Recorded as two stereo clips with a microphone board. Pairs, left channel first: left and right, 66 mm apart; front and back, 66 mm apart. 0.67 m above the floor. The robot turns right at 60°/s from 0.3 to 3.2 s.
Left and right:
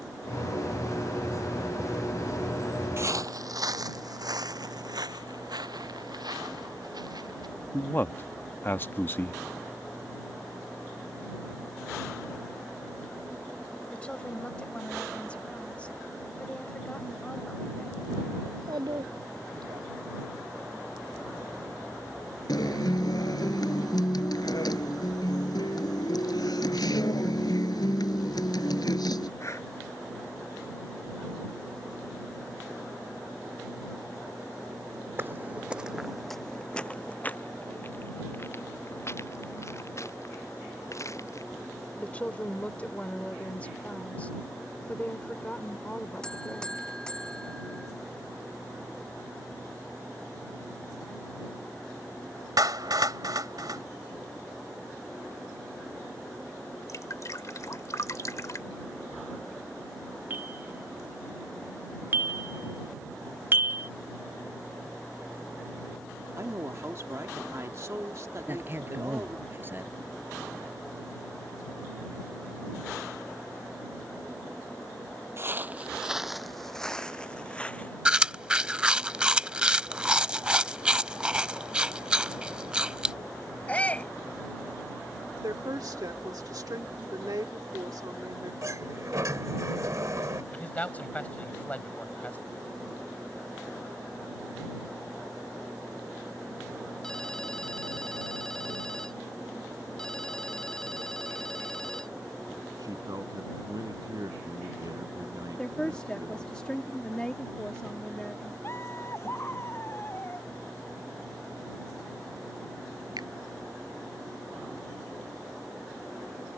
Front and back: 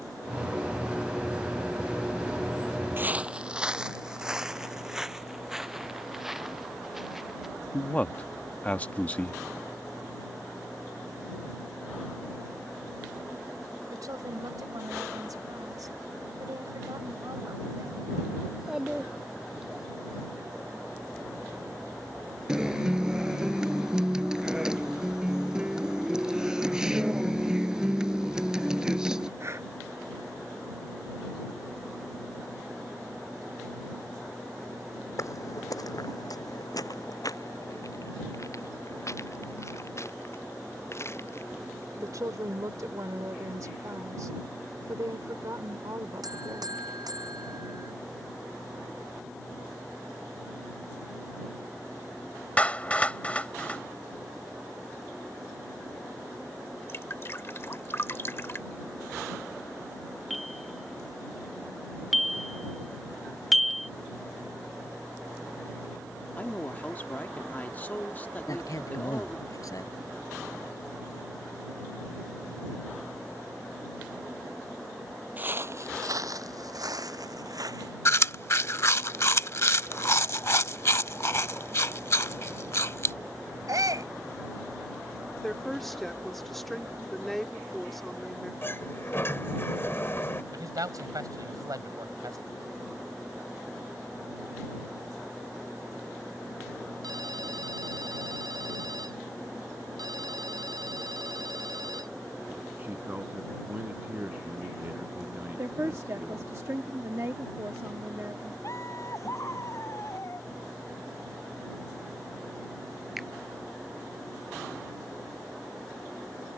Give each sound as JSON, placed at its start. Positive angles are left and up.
{"t": 3.0, "sound": "footsteps", "azimuth_deg": -130}
{"t": 7.7, "sound": "a man speaking", "azimuth_deg": 55}
{"t": 13.9, "sound": "a woman speaking", "azimuth_deg": 160}
{"t": 18.4, "sound": "a child speaking", "azimuth_deg": -100}
{"t": 22.5, "sound": "a guitar", "azimuth_deg": 100}
{"t": 29.4, "sound": "breathing", "azimuth_deg": 135}
{"t": 35.2, "sound": "footsteps", "azimuth_deg": -35}
{"t": 42.0, "sound": "a woman speaking", "azimuth_deg": 160}
{"t": 46.2, "sound": "a buzzer", "azimuth_deg": 170}
{"t": 52.6, "sound": "a clap", "azimuth_deg": -70}
{"t": 56.9, "sound": "dripping", "azimuth_deg": 50}
{"t": 60.3, "sound": "a bell", "azimuth_deg": -90}
{"t": 66.4, "sound": "a woman speaking", "azimuth_deg": -60}
{"t": 68.5, "sound": "a man speaking", "azimuth_deg": -30}
{"t": 75.4, "sound": "footsteps", "azimuth_deg": -120}
{"t": 78.0, "sound": "chewing", "azimuth_deg": -20}
{"t": 83.7, "sound": "a shout", "azimuth_deg": 160}
{"t": 85.4, "sound": "a woman speaking", "azimuth_deg": -85}
{"t": 88.6, "sound": "a sliding door", "azimuth_deg": -55}
{"t": 90.5, "sound": "a man speaking", "azimuth_deg": 155}
{"t": 97.0, "sound": "a ringtone", "azimuth_deg": 170}
{"t": 102.8, "sound": "a man speaking", "azimuth_deg": -120}
{"t": 105.6, "sound": "a woman speaking", "azimuth_deg": 160}
{"t": 108.6, "sound": "laughter", "azimuth_deg": 40}
{"t": 113.2, "sound": "a finger snap", "azimuth_deg": -90}